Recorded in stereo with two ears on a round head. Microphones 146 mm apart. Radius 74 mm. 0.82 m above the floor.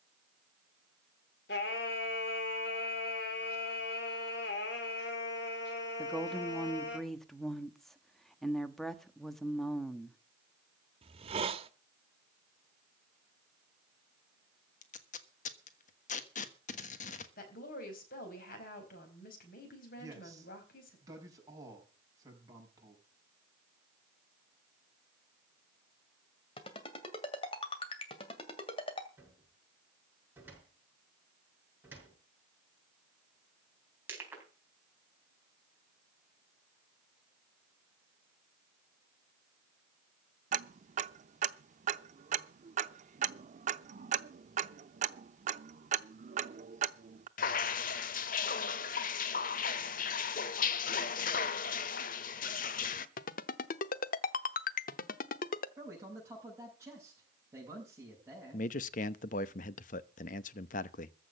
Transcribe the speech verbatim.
The Golden One breathed once, and their breath was a moan. That glorious spell we had out on Mister Maybe's ranch yes, among the Rockies? That is all, said Bumpo. On the top of that chest. They won't see it there. The Major scanned the boy from head to foot, then answered emphatically.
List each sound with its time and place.
1.5 s singing: 75° left (ahead or behind), 3 m
6.0 s a woman speaking: centre (ahead or behind), 1.2 m
11.0 s a hiss: 35° right (ahead or behind), 1.1 m
14.8 s tape being pulled: 50° left (ahead or behind), 1.3 m
17.4 s a woman speaking: 60° left (ahead or behind), 5 m
20.0 s a man speaking: 20° right (ahead or behind), 5.5 m
26.6 s a ringtone: 30° left (ahead or behind), 2.0 m
29.2 s a cupboard door: 10° right (ahead or behind), 6.5 m
34.1 s crushing: 10° right (ahead or behind), 4 m
40.5 s ticking: 50° right (ahead or behind), 0.8 m
47.4 s dripping: 55° left (ahead or behind), 0.9 m
53.2 s a ringtone: 55° left (ahead or behind), 0.8 m
55.8 s a man speaking: 15° right (ahead or behind), 6 m
58.5 s a man speaking: 50° left (ahead or behind), 0.7 m